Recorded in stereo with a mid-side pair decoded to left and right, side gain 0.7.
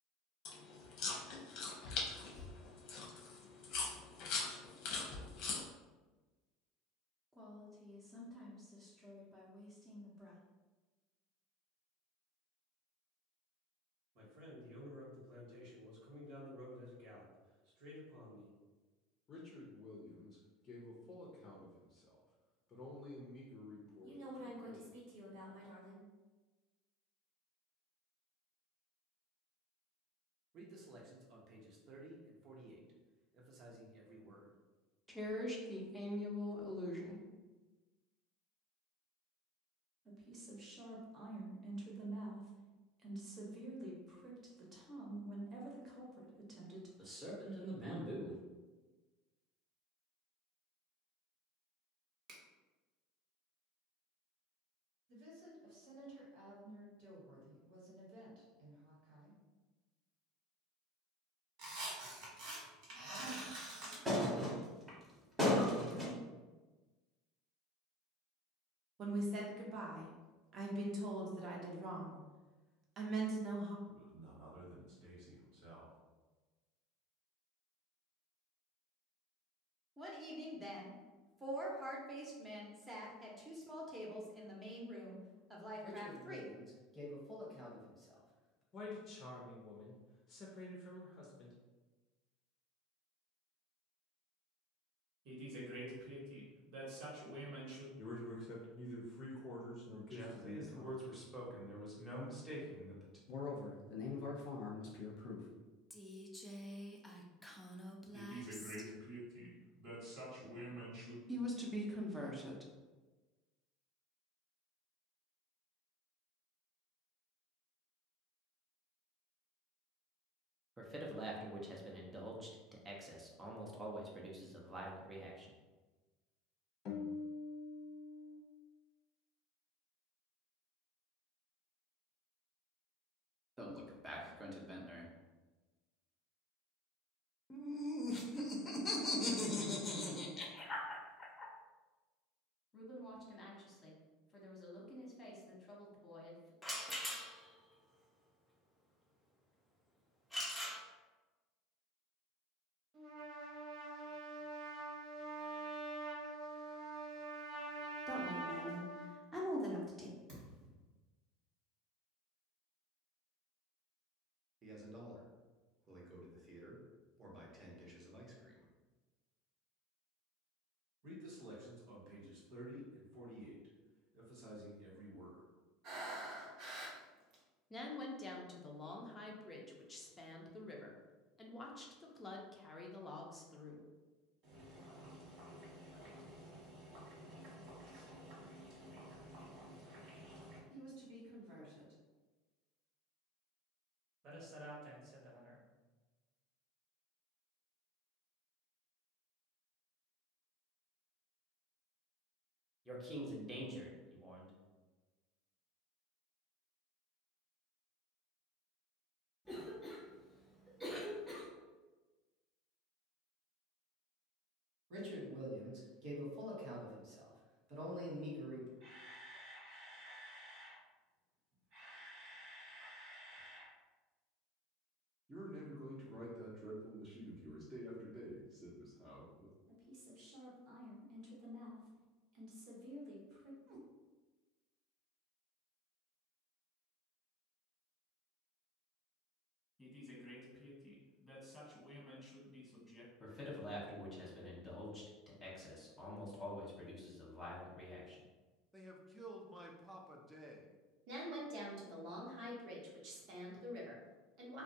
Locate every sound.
0.5 s chewing: 65° left, 0.7 m
7.3 s a woman speaking: 15° right, 0.7 m
14.2 s a man speaking: 65° right, 1.1 m
19.3 s a man speaking: 35° left, 0.6 m
24.0 s a woman speaking: 65° right, 1.3 m
30.5 s a man speaking: 55° right, 0.8 m
35.1 s a woman speaking: 5° right, 0.7 m
40.0 s a woman speaking: 35° right, 0.9 m
47.0 s a man speaking: 10° right, 0.9 m
52.3 s a finger snap: 45° right, 0.9 m
55.1 s a woman speaking: 70° right, 1.3 m
61.6 s a squeak: 65° right, 1.2 m
64.0 s a thud: 15° right, 1.1 m
69.0 s a woman speaking: 45° right, 0.7 m
73.9 s a man speaking: 70° right, 1.2 m
80.0 s a woman speaking: 15° right, 0.8 m
85.8 s a man speaking: 5° left, 1.1 m
88.7 s a man speaking: 35° left, 0.6 m
95.2 s a woman speaking: 65° right, 1.1 m
98.0 s a man speaking: 35° left, 0.6 m
100.1 s a man speaking: 10° right, 0.9 m
103.3 s a man speaking: 65° left, 0.7 m
105.9 s a woman speaking: 5° left, 0.5 m
108.1 s a woman speaking: 65° right, 1.1 m
111.3 s a woman speaking: 15° right, 0.6 m
120.8 s a man speaking: 20° right, 0.5 m
126.8 s a guitar: 55° left, 0.7 m
133.6 s a man speaking: 15° right, 0.7 m
137.5 s laughter: 20° left, 0.7 m
142.7 s a woman speaking: 25° left, 0.9 m
146.6 s a rattle: straight ahead, 0.6 m
152.9 s a trumpet: 45° right, 1.0 m
158.1 s a woman speaking: 5° right, 0.8 m
160.3 s a thud: 65° right, 1.3 m
164.6 s a man speaking: 30° right, 0.8 m
171.0 s a man speaking: 65° right, 1.3 m
175.8 s breathing: 55° right, 0.8 m
177.7 s a woman speaking: 15° left, 0.6 m
184.4 s boiling: 60° right, 1.2 m
190.7 s a woman speaking: 65° right, 1.2 m
194.2 s a man speaking: 50° right, 1.0 m
202.8 s a man speaking: 10° right, 0.9 m
209.4 s a cough: 5° right, 0.6 m
214.9 s a man speaking: 60° right, 1.2 m
218.8 s a camera shutter: 65° right, 1.3 m
225.3 s a man speaking: 20° right, 0.7 m
229.7 s a woman speaking: 60° right, 0.9 m
233.7 s a cat meowing: 65° right, 1.3 m
239.8 s a woman speaking: 5° left, 1.2 m
243.2 s a man speaking: 25° left, 0.9 m
248.7 s a man speaking: 5° right, 0.5 m
251.1 s a woman speaking: 65° right, 0.8 m